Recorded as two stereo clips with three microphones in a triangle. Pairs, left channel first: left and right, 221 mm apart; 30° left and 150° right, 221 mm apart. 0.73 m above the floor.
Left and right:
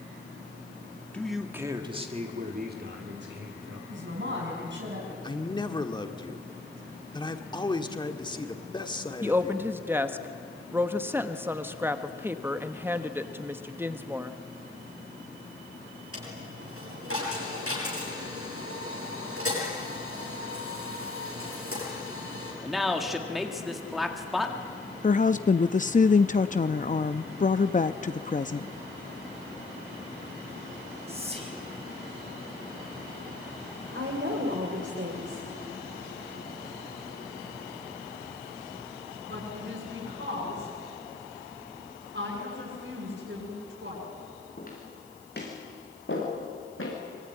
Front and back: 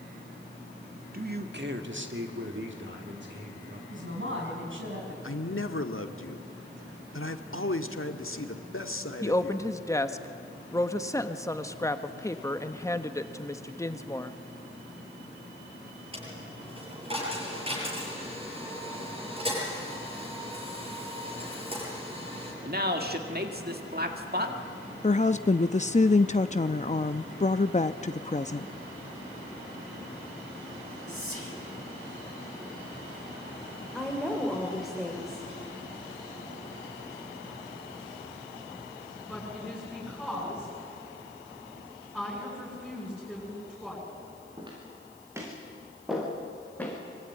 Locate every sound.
1.1 s a man speaking: 175° left, 1.9 m; by 3.8 s 110° right, 3.5 m
3.9 s a woman speaking: 125° right, 5.5 m
5.2 s a man speaking: 20° left, 1.6 m
9.2 s a woman speaking: 25° right, 1.1 m
16.1 s a dropped coin: 85° right, 7.5 m
22.6 s a man speaking: straight behind, 1.8 m
25.0 s a woman speaking: 65° left, 0.6 m
31.1 s whispering: 155° right, 5 m
34.0 s a woman speaking: 60° right, 3 m
39.3 s a woman speaking: 60° right, 8.5 m
44.6 s footsteps: 140° left, 6.5 m; by 47.4 s 105° left, 7 m